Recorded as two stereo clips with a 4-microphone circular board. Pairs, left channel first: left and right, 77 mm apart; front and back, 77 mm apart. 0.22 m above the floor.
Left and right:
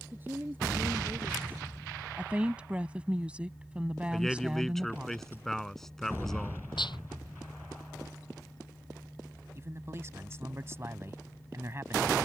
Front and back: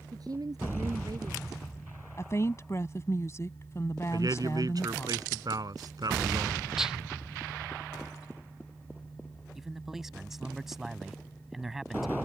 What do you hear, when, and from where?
0.1 s a woman speaking: 150° right
2.2 s a woman speaking: 20° right
4.1 s a man speaking: 175° left
6.8 s dishes clattering: 95° left
9.6 s a man speaking: 95° right